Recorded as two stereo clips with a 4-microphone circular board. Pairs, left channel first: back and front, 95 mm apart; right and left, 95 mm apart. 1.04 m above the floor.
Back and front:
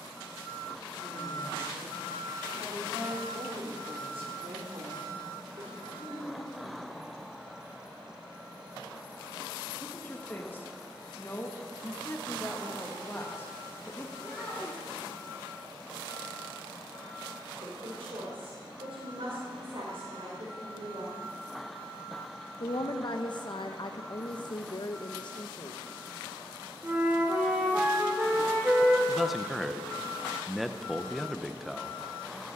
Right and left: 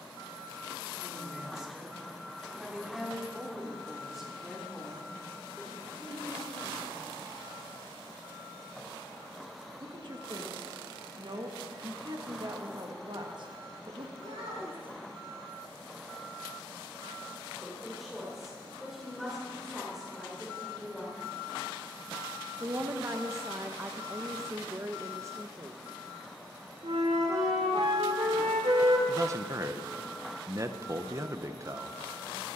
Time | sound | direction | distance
1.0 | a woman speaking | 5° left | 3.5 m
5.8 | a woman speaking | 170° right | 3 m
9.8 | a woman speaking | 115° left | 1.7 m
14.2 | a child speaking | 85° left | 4.5 m
17.6 | a woman speaking | straight ahead | 3 m
22.6 | a woman speaking | 145° left | 0.7 m
26.8 | a flute | 70° left | 2.5 m
29.1 | a man speaking | 85° left | 0.7 m